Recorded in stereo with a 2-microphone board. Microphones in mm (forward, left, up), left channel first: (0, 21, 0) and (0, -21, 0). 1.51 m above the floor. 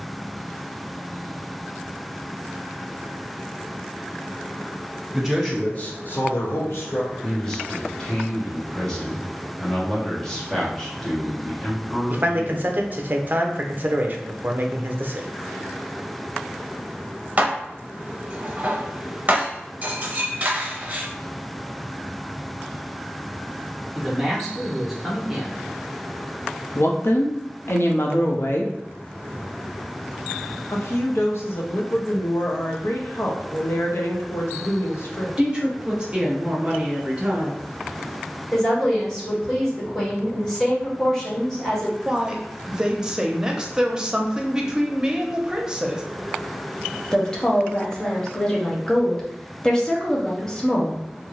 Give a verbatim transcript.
The Jesuits saw their hope-struck ministry detained in prison and a letter dispatched to the emperor. He finally consented to take time for consideration before making his decision. The master who is coming in. Walk them and your mother away. A few doses of liquid manure are a great help when they are getting towards blooming spring. Dietrich puts in more money every time. His ugliness would please the queen in the same proportions as it... Why, they'd say next there was something between me and the princess. Those tall brass lamps glittered like gold. Their circle of light was small,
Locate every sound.
5.1 s a man speaking: 5° right (ahead or behind), 1.1 m; by 7.1 s 75° left (ahead or behind), 1.7 m
7.2 s a man speaking: 10° left (ahead or behind), 1.3 m
12.1 s a man speaking: 45° right (ahead or behind), 0.6 m
17.4 s dishes clattering: 35° right (ahead or behind), 0.7 m
23.9 s a man speaking: 5° right (ahead or behind), 1.4 m
26.8 s a woman speaking: 65° left (ahead or behind), 0.7 m
30.7 s a woman speaking: 70° left (ahead or behind), 0.8 m
35.4 s a woman speaking: 25° right (ahead or behind), 1.3 m
38.5 s a woman speaking: centre (ahead or behind), 2 m
42.0 s a woman speaking: 15° right (ahead or behind), 0.7 m
47.1 s a woman speaking: 15° left (ahead or behind), 0.9 m